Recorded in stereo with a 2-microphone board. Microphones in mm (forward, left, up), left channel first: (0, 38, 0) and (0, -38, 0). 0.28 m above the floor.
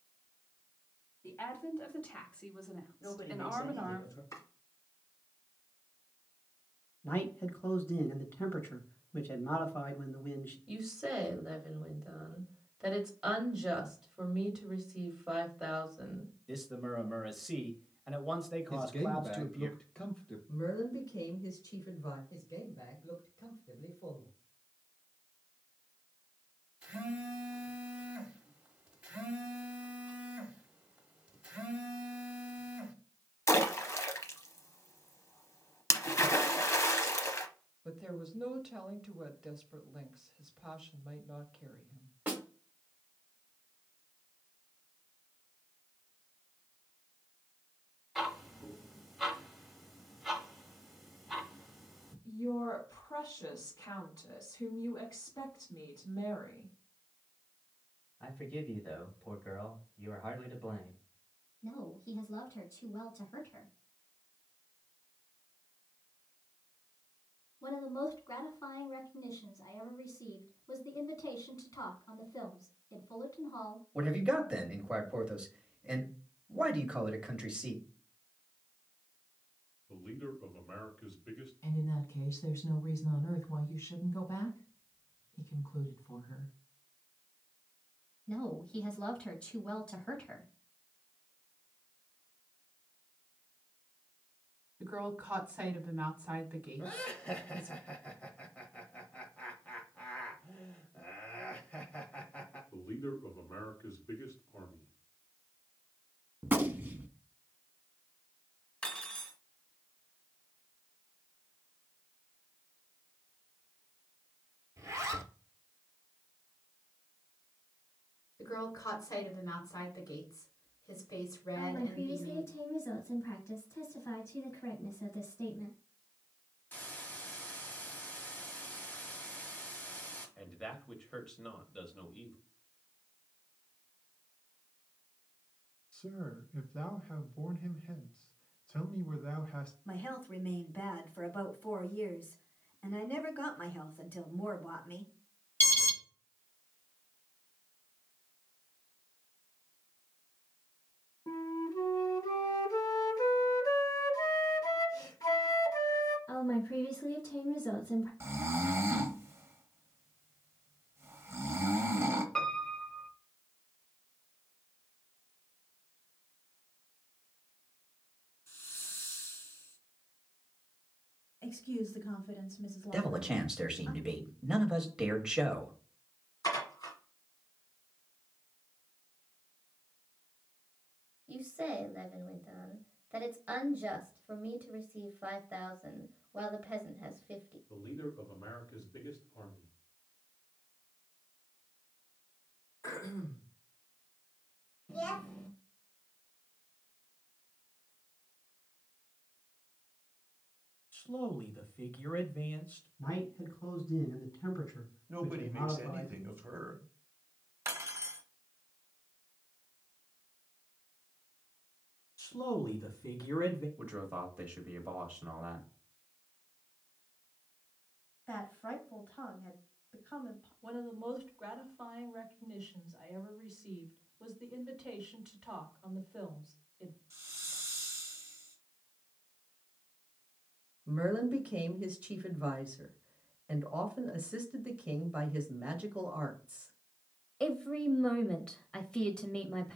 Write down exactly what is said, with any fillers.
The advent of the taxi was announced. Nobody and arm in arm. Night had closed in, and the temperature, which had modified when the wind... You say, Levin went on, that it's unjust for me to receive five thousand. This the Murra Murra see, and at once they caused clapback. His game looked comfortable. Merlin became his chief advisor. His game bag looked comfortably full. But there was no telling to what desperate lengths his passion might not carry him. Your precious countess, whom you expect me to marry. I forgive you, though, poor girl. You are hardly to blame. No, he has loved her too well to hurt her. One of the most gratifying recognitions I ever received was the invitation to talk on the films in Fullerton Hall. What have you got, then? Inquired Porthos. And why do you call it a country seat? The leader of America's biggest... And in that case, there's no reason on earth why you shouldn't go back? He concluded for her. No, he has loved her too well to hurt her. The girl caught sight of him outside the gate. The leader of America's biggest army. The girl caught sight of him outside the gates. His face red and beaming. Previously obtained results in practice testify to the correctness of this statement. And that which hurts not does no evil. Sir, if thou have borne him hence, tell me where thou hast... My health remained bad for about four years, and I never got my health until Moore bought me. All my previously obtained results in... Excuse the confidence, Missus Lawler. Devil a chance there seemed to be. None of us dared show. You say, Levin went on, that it's unjust for me to receive five thousand while the peasant has fifty. The leader of America's biggest army. Yes? Slowly the figure advanced. Night had closed in, and the temperature... Nobody makes anything of her. Slowly the figure advanced. Woodrow thought they should be abolished and all that. That frightful tongue had become imp- One of the most gratifying recognitions I ever received was the invitation to talk on the films. It... Merlin became his chief advisor and often assisted the king by his magical arts. Every moment I feared to meet my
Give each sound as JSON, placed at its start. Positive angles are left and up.
{"t": 1.2, "sound": "a woman speaking", "side_deg": 40, "distance_m": 1.6}
{"t": 3.0, "sound": "a man speaking", "side_deg": 60, "distance_m": 2.5}
{"t": 4.3, "sound": "chopping", "side_deg": 50, "distance_m": 2.5}
{"t": 7.0, "sound": "a man speaking", "side_deg": 35, "distance_m": 1.0}
{"t": 10.7, "sound": "a woman speaking", "side_deg": -10, "distance_m": 1.4}
{"t": 16.5, "sound": "a man speaking", "side_deg": 0, "distance_m": 0.9}
{"t": 18.7, "sound": "a man speaking", "side_deg": 15, "distance_m": 1.0}
{"t": 20.5, "sound": "a woman speaking", "side_deg": 60, "distance_m": 2.5}
{"t": 22.3, "sound": "a man speaking", "side_deg": 65, "distance_m": 2.5}
{"t": 26.8, "sound": "a phone buzzing", "side_deg": -15, "distance_m": 1.2}
{"t": 33.5, "sound": "a splash", "side_deg": 45, "distance_m": 0.7}
{"t": 37.9, "sound": "a woman speaking", "side_deg": -5, "distance_m": 0.9}
{"t": 42.3, "sound": "a snare drum", "side_deg": -20, "distance_m": 1.5}
{"t": 48.1, "sound": "ticking", "side_deg": 0, "distance_m": 1.3}
{"t": 52.2, "sound": "a woman speaking", "side_deg": 60, "distance_m": 2.0}
{"t": 58.2, "sound": "a man speaking", "side_deg": 20, "distance_m": 1.4}
{"t": 61.6, "sound": "a woman speaking", "side_deg": 45, "distance_m": 1.8}
{"t": 67.6, "sound": "a woman speaking", "side_deg": 60, "distance_m": 2.5}
{"t": 74.0, "sound": "a man speaking", "side_deg": -15, "distance_m": 1.2}
{"t": 79.9, "sound": "a man speaking", "side_deg": 5, "distance_m": 1.4}
{"t": 81.6, "sound": "a woman speaking", "side_deg": 50, "distance_m": 2.5}
{"t": 88.3, "sound": "a woman speaking", "side_deg": 15, "distance_m": 1.6}
{"t": 94.8, "sound": "a woman speaking", "side_deg": -20, "distance_m": 1.4}
{"t": 96.8, "sound": "laughter", "side_deg": 20, "distance_m": 1.2}
{"t": 102.7, "sound": "a man speaking", "side_deg": 55, "distance_m": 2.5}
{"t": 106.4, "sound": "a gunshot", "side_deg": -25, "distance_m": 0.6}
{"t": 108.8, "sound": "cutlery clinking", "side_deg": 15, "distance_m": 1.1}
{"t": 114.8, "sound": "a zipper", "side_deg": -45, "distance_m": 0.9}
{"t": 118.4, "sound": "a woman speaking", "side_deg": 60, "distance_m": 2.5}
{"t": 121.5, "sound": "a woman speaking", "side_deg": 40, "distance_m": 2.0}
{"t": 126.7, "sound": "a hiss", "side_deg": 30, "distance_m": 1.4}
{"t": 130.4, "sound": "a man speaking", "side_deg": 10, "distance_m": 1.0}
{"t": 135.9, "sound": "a man speaking", "side_deg": 15, "distance_m": 1.0}
{"t": 139.8, "sound": "a woman speaking", "side_deg": 30, "distance_m": 1.2}
{"t": 145.6, "sound": "an alarm", "side_deg": 30, "distance_m": 1.0}
{"t": 151.3, "sound": "a flute", "side_deg": 60, "distance_m": 0.7}
{"t": 156.3, "sound": "a woman speaking", "side_deg": 55, "distance_m": 1.7}
{"t": 158.2, "sound": "snoring", "side_deg": -35, "distance_m": 0.7}
{"t": 162.3, "sound": "a piano", "side_deg": 10, "distance_m": 1.4}
{"t": 168.5, "sound": "a hiss", "side_deg": 40, "distance_m": 0.8}
{"t": 171.4, "sound": "a woman speaking", "side_deg": 45, "distance_m": 1.3}
{"t": 172.9, "sound": "a man speaking", "side_deg": -10, "distance_m": 1.0}
{"t": 176.4, "sound": "dishes clattering", "side_deg": 65, "distance_m": 1.9}
{"t": 181.3, "sound": "a woman speaking", "side_deg": -25, "distance_m": 1.1}
{"t": 187.7, "sound": "a man speaking", "side_deg": 65, "distance_m": 2.0}
{"t": 192.8, "sound": "throat clearing", "side_deg": 55, "distance_m": 2.5}
{"t": 194.9, "sound": "a child speaking", "side_deg": 20, "distance_m": 0.9}
{"t": 200.9, "sound": "a man speaking", "side_deg": 25, "distance_m": 0.9}
{"t": 203.0, "sound": "a man speaking", "side_deg": 55, "distance_m": 3.0}
{"t": 205.1, "sound": "a man speaking", "side_deg": -30, "distance_m": 1.1}
{"t": 207.7, "sound": "cutlery clinking", "side_deg": -40, "distance_m": 0.6}
{"t": 212.2, "sound": "a man speaking", "side_deg": 60, "distance_m": 2.5}
{"t": 213.8, "sound": "a man speaking", "side_deg": -25, "distance_m": 1.0}
{"t": 218.3, "sound": "a woman speaking", "side_deg": 25, "distance_m": 1.8}
{"t": 220.6, "sound": "a woman speaking", "side_deg": -10, "distance_m": 1.3}
{"t": 227.1, "sound": "a hiss", "side_deg": -35, "distance_m": 0.8}
{"t": 230.9, "sound": "a woman speaking", "side_deg": -20, "distance_m": 0.9}
{"t": 237.4, "sound": "a woman speaking", "side_deg": 15, "distance_m": 0.9}